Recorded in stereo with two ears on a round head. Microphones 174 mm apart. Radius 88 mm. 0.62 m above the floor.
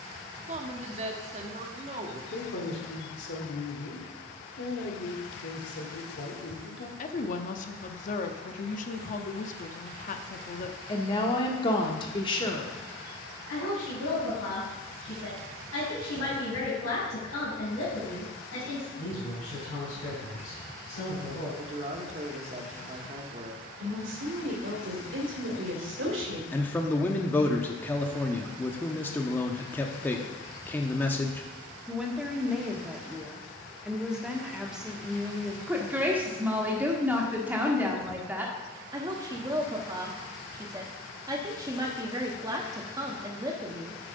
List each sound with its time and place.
0.5 s a woman speaking: 35° right (ahead or behind), 1.0 m
2.3 s a man speaking: 60° left (ahead or behind), 1.8 m
7.0 s a woman speaking: 40° left (ahead or behind), 0.7 m
10.9 s a woman speaking: 25° left (ahead or behind), 1.1 m
13.5 s a woman speaking: 80° left, 3.5 m
19.0 s a man speaking: 60° left (ahead or behind), 4 m
21.6 s a man speaking: 35° right (ahead or behind), 1.1 m
23.8 s a woman speaking: 65° right (ahead or behind), 2 m
26.5 s a man speaking: 10° left (ahead or behind), 0.7 m
31.9 s a woman speaking: 5° right (ahead or behind), 1.1 m
35.7 s a woman speaking: 10° right (ahead or behind), 1.3 m
38.9 s a woman speaking: 20° right (ahead or behind), 0.9 m